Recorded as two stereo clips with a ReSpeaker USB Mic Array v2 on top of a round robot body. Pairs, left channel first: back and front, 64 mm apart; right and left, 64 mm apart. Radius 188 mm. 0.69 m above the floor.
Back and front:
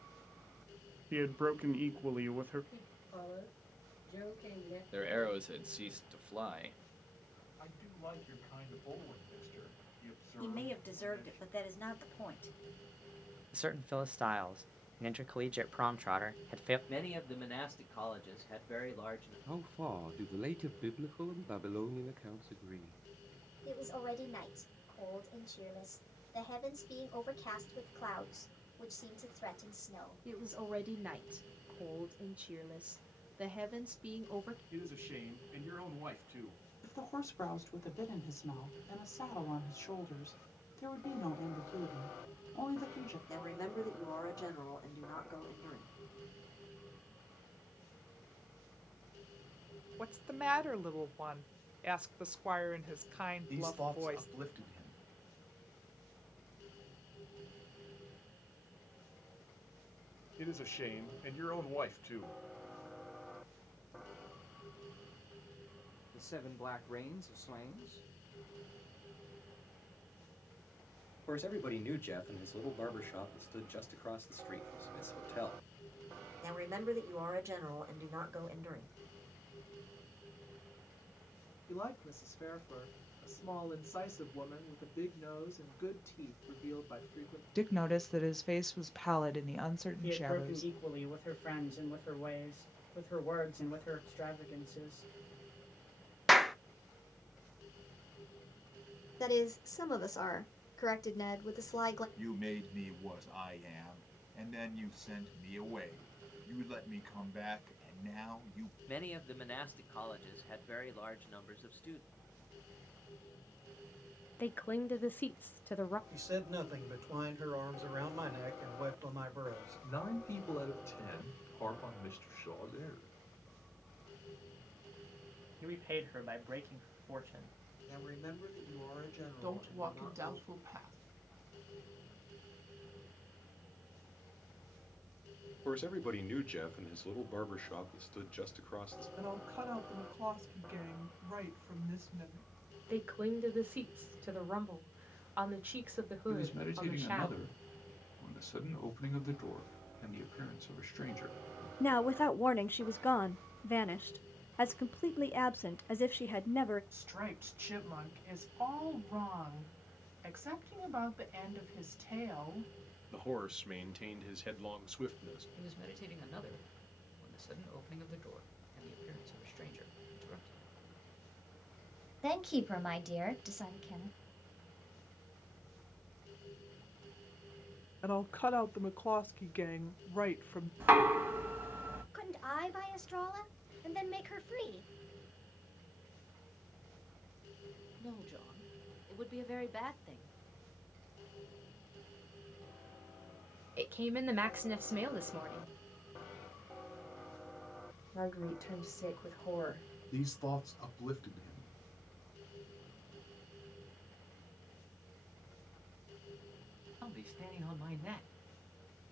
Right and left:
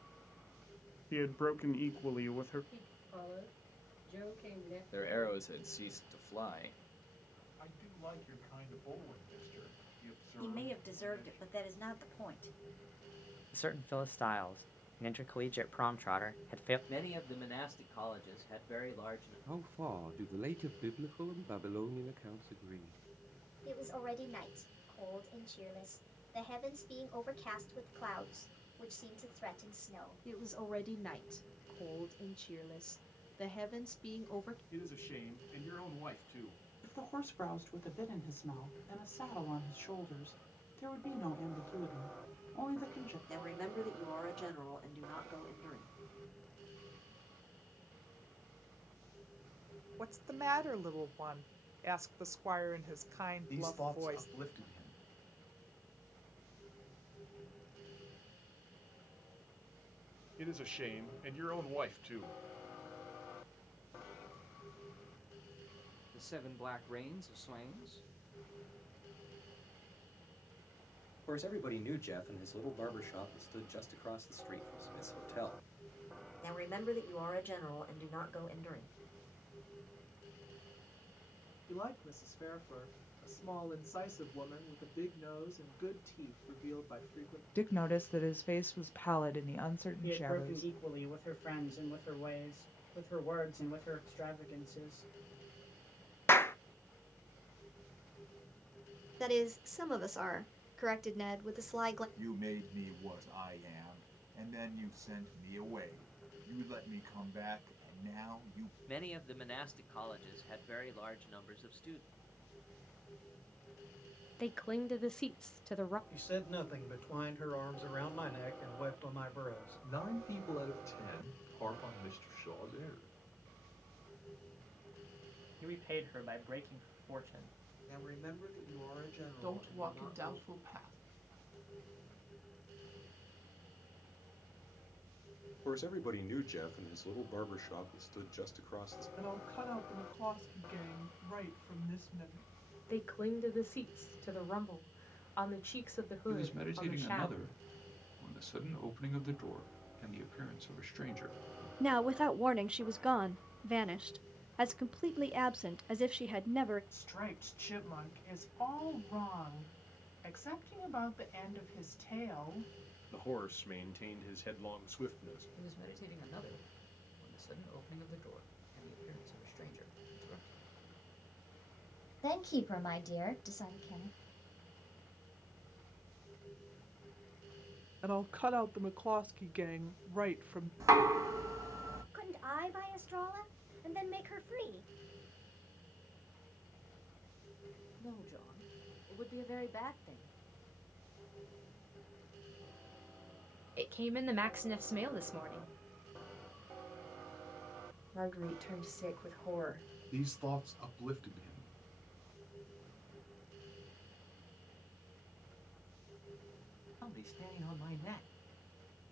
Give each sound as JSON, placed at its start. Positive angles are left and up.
{"t": 1.1, "sound": "a man speaking", "azimuth_deg": -50, "distance_m": 0.5}
{"t": 2.7, "sound": "a woman speaking", "azimuth_deg": -165, "distance_m": 1.8}
{"t": 4.9, "sound": "a man speaking", "azimuth_deg": -70, "distance_m": 0.7}
{"t": 7.6, "sound": "a man speaking", "azimuth_deg": -140, "distance_m": 1.9}
{"t": 10.4, "sound": "a woman speaking", "azimuth_deg": -130, "distance_m": 1.3}
{"t": 13.5, "sound": "a man speaking", "azimuth_deg": -55, "distance_m": 0.5}
{"t": 16.9, "sound": "a man speaking", "azimuth_deg": -125, "distance_m": 0.8}
{"t": 19.5, "sound": "a man speaking", "azimuth_deg": 55, "distance_m": 0.5}
{"t": 23.6, "sound": "a woman speaking", "azimuth_deg": -165, "distance_m": 2.0}
{"t": 30.2, "sound": "a woman speaking", "azimuth_deg": -35, "distance_m": 0.8}
{"t": 34.7, "sound": "a man speaking", "azimuth_deg": -45, "distance_m": 1.5}
{"t": 36.8, "sound": "a woman speaking", "azimuth_deg": -145, "distance_m": 1.6}
{"t": 43.3, "sound": "a woman speaking", "azimuth_deg": -175, "distance_m": 1.7}
{"t": 50.0, "sound": "a woman speaking", "azimuth_deg": 70, "distance_m": 0.5}
{"t": 53.5, "sound": "a man speaking", "azimuth_deg": -45, "distance_m": 1.4}
{"t": 60.4, "sound": "a man speaking", "azimuth_deg": 160, "distance_m": 0.9}
{"t": 66.1, "sound": "a man speaking", "azimuth_deg": 180, "distance_m": 0.8}
{"t": 71.3, "sound": "a man speaking", "azimuth_deg": -130, "distance_m": 1.2}
{"t": 76.4, "sound": "a woman speaking", "azimuth_deg": -35, "distance_m": 1.4}
{"t": 81.7, "sound": "a woman speaking", "azimuth_deg": -135, "distance_m": 2.0}
{"t": 87.5, "sound": "a woman speaking", "azimuth_deg": -100, "distance_m": 0.5}
{"t": 90.0, "sound": "a man speaking", "azimuth_deg": -125, "distance_m": 1.3}
{"t": 96.3, "sound": "a clap", "azimuth_deg": -85, "distance_m": 0.7}
{"t": 99.2, "sound": "a woman speaking", "azimuth_deg": 175, "distance_m": 0.9}
{"t": 102.2, "sound": "a man speaking", "azimuth_deg": 80, "distance_m": 0.8}
{"t": 108.9, "sound": "a man speaking", "azimuth_deg": -145, "distance_m": 0.8}
{"t": 114.4, "sound": "a woman speaking", "azimuth_deg": -160, "distance_m": 0.7}
{"t": 116.1, "sound": "a man speaking", "azimuth_deg": -30, "distance_m": 1.3}
{"t": 119.8, "sound": "a man speaking", "azimuth_deg": -130, "distance_m": 1.8}
{"t": 125.6, "sound": "a man speaking", "azimuth_deg": 50, "distance_m": 0.9}
{"t": 127.9, "sound": "a woman speaking", "azimuth_deg": -150, "distance_m": 2.0}
{"t": 129.4, "sound": "a woman speaking", "azimuth_deg": 40, "distance_m": 1.2}
{"t": 135.7, "sound": "a man speaking", "azimuth_deg": -110, "distance_m": 1.0}
{"t": 139.2, "sound": "a woman speaking", "azimuth_deg": -35, "distance_m": 1.6}
{"t": 142.9, "sound": "a woman speaking", "azimuth_deg": -50, "distance_m": 1.3}
{"t": 146.3, "sound": "a man speaking", "azimuth_deg": -175, "distance_m": 1.8}
{"t": 151.8, "sound": "a woman speaking", "azimuth_deg": 155, "distance_m": 0.6}
{"t": 156.9, "sound": "a woman speaking", "azimuth_deg": -45, "distance_m": 1.4}
{"t": 163.1, "sound": "a man speaking", "azimuth_deg": -70, "distance_m": 0.8}
{"t": 165.6, "sound": "a man speaking", "azimuth_deg": -95, "distance_m": 1.2}
{"t": 172.2, "sound": "a woman speaking", "azimuth_deg": -85, "distance_m": 1.1}
{"t": 178.0, "sound": "a woman speaking", "azimuth_deg": 140, "distance_m": 0.6}
{"t": 180.8, "sound": "knocking", "azimuth_deg": 55, "distance_m": 0.8}
{"t": 182.1, "sound": "a woman speaking", "azimuth_deg": 105, "distance_m": 0.9}
{"t": 188.0, "sound": "a woman speaking", "azimuth_deg": -95, "distance_m": 1.0}
{"t": 193.8, "sound": "a woman speaking", "azimuth_deg": 45, "distance_m": 0.9}
{"t": 198.1, "sound": "a woman speaking", "azimuth_deg": 180, "distance_m": 1.5}
{"t": 200.1, "sound": "a man speaking", "azimuth_deg": 170, "distance_m": 1.4}
{"t": 207.0, "sound": "a man speaking", "azimuth_deg": -60, "distance_m": 1.3}